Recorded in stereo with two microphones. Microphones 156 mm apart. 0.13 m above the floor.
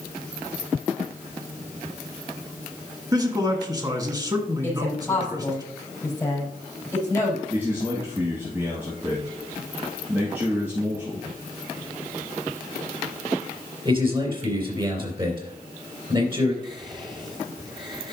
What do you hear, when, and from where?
3.1 s a man speaking: 25° right (ahead or behind), 1.6 m
4.6 s a woman speaking: 15° left (ahead or behind), 4.5 m
7.5 s a man speaking: 15° right (ahead or behind), 2.5 m
13.8 s a man speaking: 35° right (ahead or behind), 3 m
16.6 s whispering: 30° right (ahead or behind), 2.5 m